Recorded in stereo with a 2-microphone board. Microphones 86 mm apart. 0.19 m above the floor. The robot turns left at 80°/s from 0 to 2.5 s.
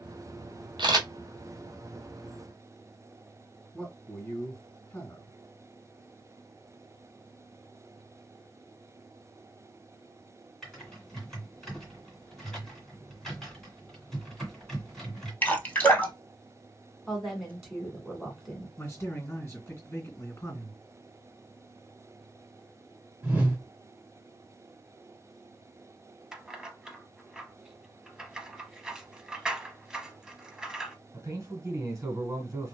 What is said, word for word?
What will you have? All them in two that were locked in. My staring eyes are fixed vacantly upon him. A painful giddiness overwhelmed Phil.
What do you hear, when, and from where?
0.8 s a camera shutter: 70° right (ahead or behind), 0.9 m; by 1.1 s 45° right (ahead or behind), 0.9 m
3.7 s a man speaking: 20° left (ahead or behind), 2 m
10.6 s typing on a keyboard: 5° left (ahead or behind), 2 m
15.4 s dripping: 25° left (ahead or behind), 1.0 m
17.1 s a woman speaking: 5° right (ahead or behind), 1.6 m
18.8 s a man speaking: 30° left (ahead or behind), 2 m
23.2 s a whoosh: 15° right (ahead or behind), 1.9 m
26.3 s keys jangling: 10° right (ahead or behind), 0.7 m
31.1 s a man speaking: 30° right (ahead or behind), 1.6 m